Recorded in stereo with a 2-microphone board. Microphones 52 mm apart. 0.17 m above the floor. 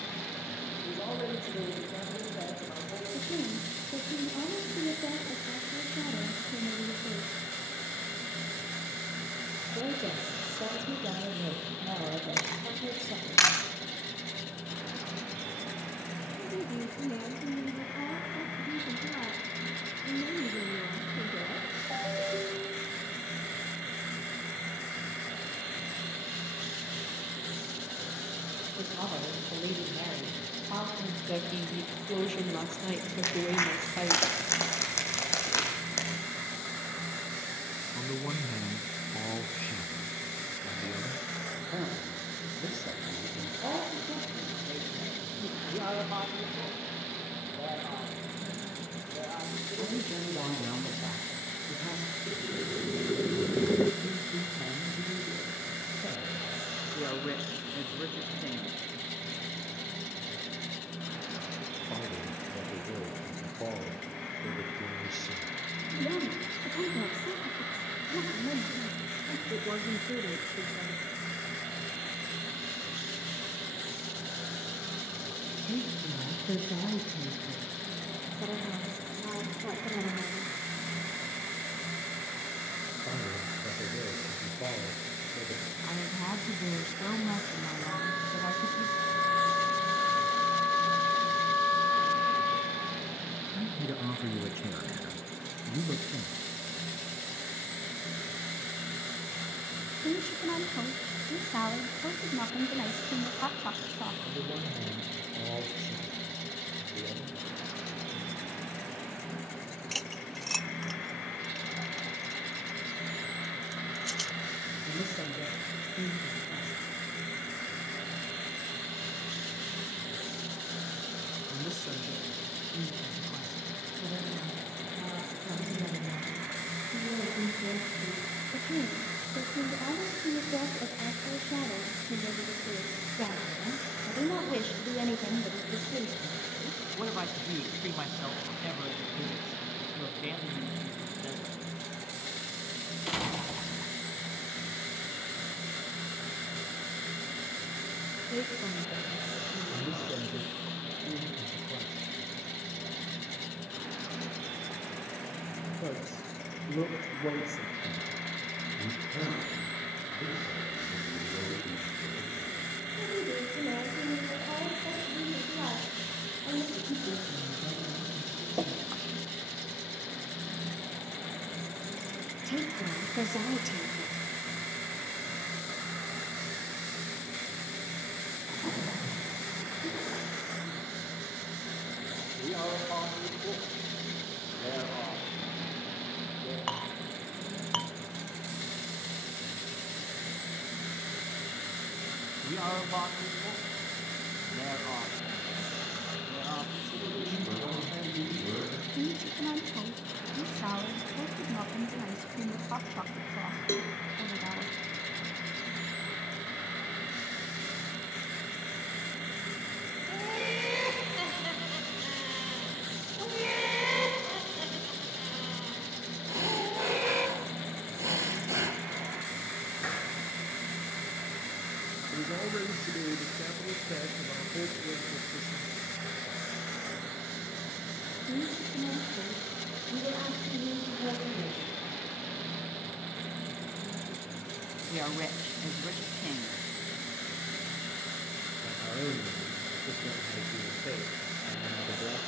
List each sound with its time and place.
0.8 s a man speaking: 55° left (ahead or behind), 9 m
3.1 s a woman speaking: 40° left (ahead or behind), 4.5 m
9.8 s a woman speaking: 65° right (ahead or behind), 6 m
12.4 s a camera shutter: 85° left, 6 m
16.4 s a woman speaking: 50° left (ahead or behind), 2 m
21.9 s a ringtone: 35° right (ahead or behind), 4.5 m
28.8 s a woman speaking: 75° right (ahead or behind), 5 m
31.0 s a woman speaking: 10° left (ahead or behind), 4.5 m
33.2 s a crack: 60° left (ahead or behind), 5 m
38.0 s a man speaking: 35° left (ahead or behind), 1.3 m
41.6 s a man speaking: 80° right, 6 m
43.6 s a woman speaking: 55° right (ahead or behind), 4 m
45.7 s a man speaking: 65° right (ahead or behind), 6.5 m
49.8 s a man speaking: 20° right (ahead or behind), 4.5 m
52.3 s boiling: 20° left (ahead or behind), 1.2 m
54.0 s a man speaking: 20° left (ahead or behind), 4.5 m
56.9 s a woman speaking: 40° left (ahead or behind), 2.5 m
61.9 s a man speaking: 5° left (ahead or behind), 4.5 m
65.9 s a woman speaking: 30° left (ahead or behind), 7 m
69.5 s a woman speaking: 45° right (ahead or behind), 2 m
75.6 s a woman speaking: 30° left (ahead or behind), 3 m
78.4 s a woman speaking: 5° right (ahead or behind), 5.5 m
83.0 s a man speaking: 60° left (ahead or behind), 3.5 m
85.8 s a woman speaking: 20° left (ahead or behind), 1.2 m
87.9 s a flute: 30° left (ahead or behind), 6 m
93.5 s a man speaking: 55° right (ahead or behind), 2.0 m
100.0 s a woman speaking: 20° left (ahead or behind), 1.1 m
104.2 s a man speaking: 75° right (ahead or behind), 4.5 m
109.9 s cutlery clinking: 5° left (ahead or behind), 0.6 m
114.8 s a man speaking: 65° left (ahead or behind), 3.5 m
121.5 s a man speaking: centre (ahead or behind), 1.3 m
124.0 s a woman speaking: 65° right (ahead or behind), 7.5 m
126.8 s a woman speaking: 60° right (ahead or behind), 7 m
128.5 s a woman speaking: 40° left (ahead or behind), 6 m
133.2 s a woman speaking: 20° left (ahead or behind), 4.5 m
136.9 s a man speaking: 10° right (ahead or behind), 1.5 m
143.1 s a door slam: 5° right (ahead or behind), 3.5 m
148.3 s a woman speaking: 30° left (ahead or behind), 7 m
149.7 s a man speaking: 15° left (ahead or behind), 5 m
155.8 s a man speaking: 75° left (ahead or behind), 3.5 m
159.0 s a man speaking: 15° right (ahead or behind), 10 m
163.0 s a woman speaking: 50° right (ahead or behind), 9 m
166.8 s a woman speaking: 55° left (ahead or behind), 8.5 m
168.6 s dripping: 50° right (ahead or behind), 3 m
172.4 s a woman speaking: 5° right (ahead or behind), 3.5 m
178.5 s a splash: 5° left (ahead or behind), 6.5 m
182.4 s a man speaking: 35° left (ahead or behind), 7 m
186.7 s a clink: 20° left (ahead or behind), 0.7 m
192.4 s a man speaking: 5° right (ahead or behind), 1.6 m
197.0 s a man speaking: 40° right (ahead or behind), 9.5 m
198.9 s a woman speaking: 15° right (ahead or behind), 1.3 m
203.7 s a cowbell: 55° left (ahead or behind), 1.9 m
210.1 s laughter: 5° left (ahead or behind), 1.4 m
216.3 s breathing: 70° right (ahead or behind), 2.5 m
219.8 s a hiss: 25° left (ahead or behind), 7.5 m
222.1 s a man speaking: 15° left (ahead or behind), 2 m
228.2 s a woman speaking: 30° left (ahead or behind), 4.5 m
229.9 s a woman speaking: 65° right (ahead or behind), 8.5 m
234.9 s a woman speaking: 20° right (ahead or behind), 1.1 m
238.6 s a man speaking: 35° left (ahead or behind), 3.5 m